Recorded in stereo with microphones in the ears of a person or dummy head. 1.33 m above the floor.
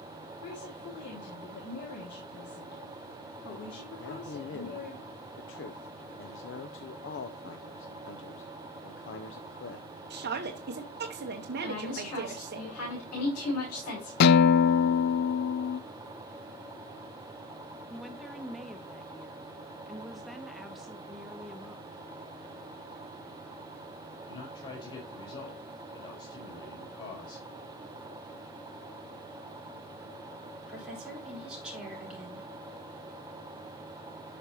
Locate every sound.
0.4 s a woman speaking: 45° left (ahead or behind), 2 m
4.0 s a man speaking: 50° left (ahead or behind), 0.7 m
10.1 s a woman speaking: 50° right (ahead or behind), 0.7 m
11.6 s a woman speaking: 45° left (ahead or behind), 5.5 m
14.2 s a guitar: 60° left (ahead or behind), 0.6 m
17.9 s a woman speaking: 5° right (ahead or behind), 0.8 m
24.3 s a man speaking: 20° left (ahead or behind), 4.5 m
30.6 s a woman speaking: centre (ahead or behind), 4.5 m